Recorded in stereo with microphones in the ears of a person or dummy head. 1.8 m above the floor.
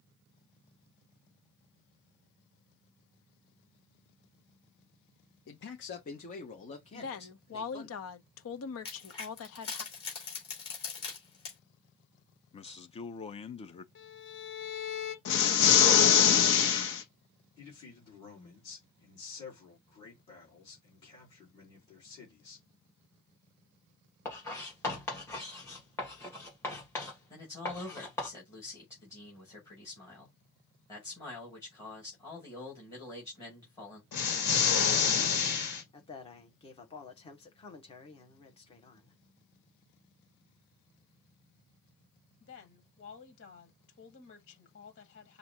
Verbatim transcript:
It packs up into a roll of canvas. Then Wally Dodd told the merchant all that had happened. Missus Gilroy ended her... He defeated the Romans in several great battles and captured many of their cities. Then it's all over, said Lucy to the dean with her pretty smile. That smile which caused all the old and middle-aged men to fall in... At that, I gave up all attempts at commentary and read straight on. Then Wally Dodd told the merchant all that had happened.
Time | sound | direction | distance
5.5 | a man speaking | 65° left (ahead or behind) | 0.6 m
7.0 | a woman speaking | 75° left (ahead or behind) | 0.8 m
8.8 | a crack | 25° left (ahead or behind) | 3 m
12.5 | a man speaking | 25° left (ahead or behind) | 0.6 m
13.9 | a violin | 55° left (ahead or behind) | 0.8 m
15.2 | an explosion | 60° left (ahead or behind) | 1.3 m
17.6 | a man speaking | 20° left (ahead or behind) | 3 m
24.2 | writing | 10° left (ahead or behind) | 2 m
27.3 | a man speaking | 10° left (ahead or behind) | 3 m
34.1 | an explosion | 50° left (ahead or behind) | 2 m
35.9 | a man speaking | 25° left (ahead or behind) | 1.5 m
42.4 | a woman speaking | 70° left (ahead or behind) | 1.8 m